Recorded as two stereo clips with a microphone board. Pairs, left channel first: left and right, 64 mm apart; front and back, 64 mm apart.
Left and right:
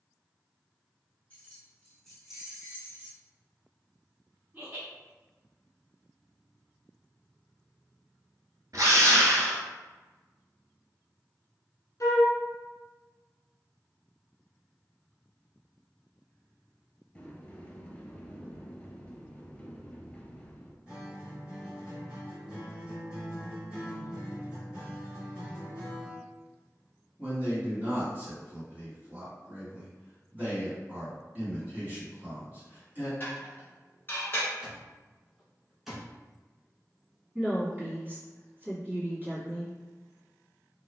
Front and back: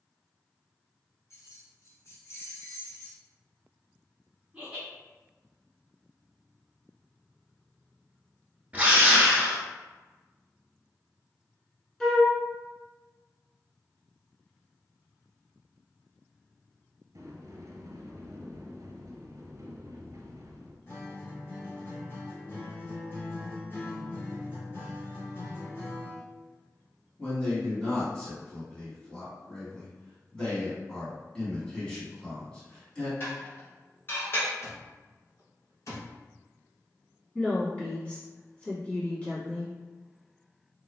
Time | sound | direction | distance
1.3 | keys jangling | 25° left | 1.9 m
4.5 | laughter | 125° right | 1.4 m
8.7 | a drill | 115° right | 1.0 m
12.0 | a flute | 80° left | 0.7 m
17.1 | a sliding door | 160° left | 0.8 m
20.9 | a guitar | 20° right | 2.0 m
27.2 | a man speaking | 65° right | 1.8 m
33.2 | dishes clattering | 40° left | 1.5 m
34.6 | an alarm clock | 5° right | 1.5 m
37.4 | a woman speaking | 50° right | 1.6 m